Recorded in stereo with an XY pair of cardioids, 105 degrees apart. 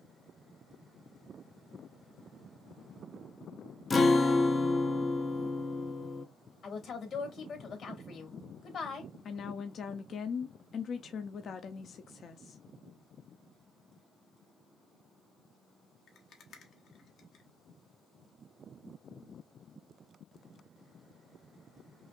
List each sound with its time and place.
3.9 s a guitar: 30° left, 0.7 m
6.6 s a woman speaking: 55° left, 2.5 m
9.2 s a woman speaking: 50° left, 0.6 m
16.1 s a rattle: 60° left, 1.2 m